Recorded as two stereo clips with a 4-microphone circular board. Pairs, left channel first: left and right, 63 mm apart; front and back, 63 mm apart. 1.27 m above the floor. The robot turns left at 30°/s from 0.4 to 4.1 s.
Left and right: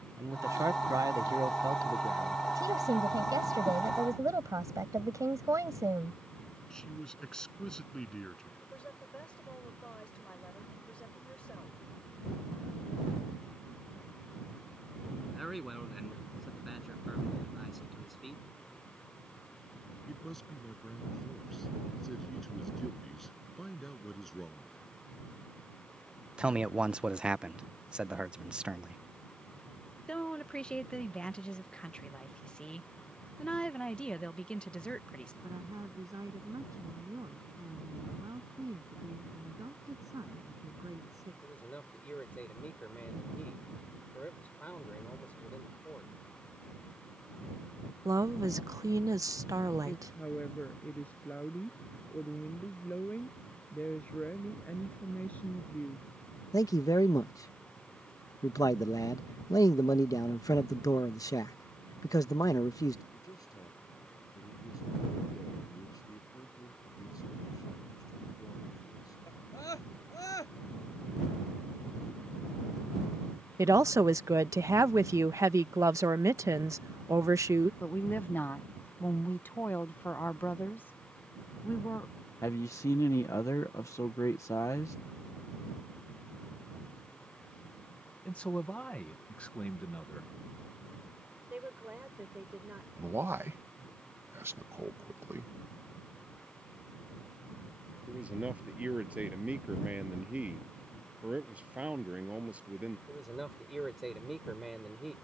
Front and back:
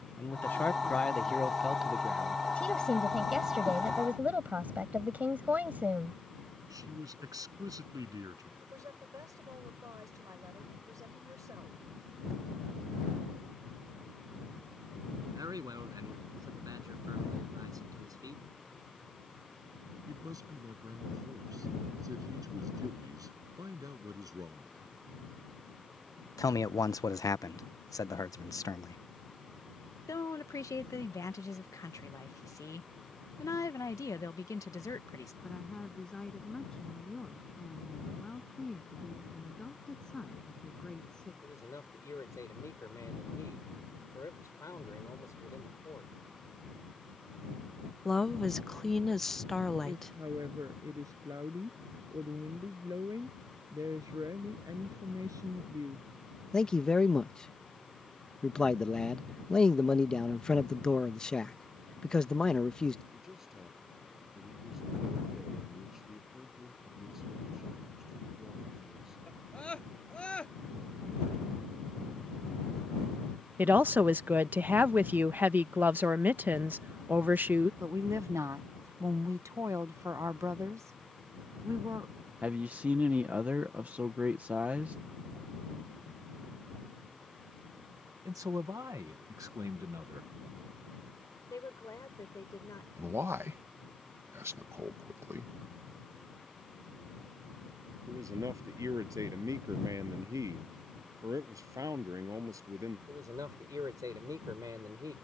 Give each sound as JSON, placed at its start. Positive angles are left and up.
{"t": 0.2, "sound": "a man speaking", "azimuth_deg": -55}
{"t": 2.5, "sound": "a woman speaking", "azimuth_deg": -70}
{"t": 6.7, "sound": "a man speaking", "azimuth_deg": 170}
{"t": 8.6, "sound": "a woman speaking", "azimuth_deg": 160}
{"t": 15.3, "sound": "a man speaking", "azimuth_deg": 180}
{"t": 20.1, "sound": "a man speaking", "azimuth_deg": 175}
{"t": 26.4, "sound": "a man speaking", "azimuth_deg": -15}
{"t": 30.1, "sound": "a woman speaking", "azimuth_deg": 20}
{"t": 35.4, "sound": "a woman speaking", "azimuth_deg": -80}
{"t": 41.4, "sound": "a man speaking", "azimuth_deg": 25}
{"t": 48.0, "sound": "a woman speaking", "azimuth_deg": -85}
{"t": 49.8, "sound": "a woman speaking", "azimuth_deg": 155}
{"t": 56.5, "sound": "a man speaking", "azimuth_deg": 75}
{"t": 63.1, "sound": "a man speaking", "azimuth_deg": 95}
{"t": 69.3, "sound": "a scream", "azimuth_deg": 70}
{"t": 73.6, "sound": "a woman speaking", "azimuth_deg": -120}
{"t": 77.8, "sound": "a woman speaking", "azimuth_deg": 145}
{"t": 82.4, "sound": "a man speaking", "azimuth_deg": 115}
{"t": 88.2, "sound": "a man speaking", "azimuth_deg": 160}
{"t": 91.5, "sound": "a woman speaking", "azimuth_deg": -25}
{"t": 93.0, "sound": "a man speaking", "azimuth_deg": -135}
{"t": 98.1, "sound": "a man speaking", "azimuth_deg": -155}
{"t": 103.1, "sound": "a man speaking", "azimuth_deg": -175}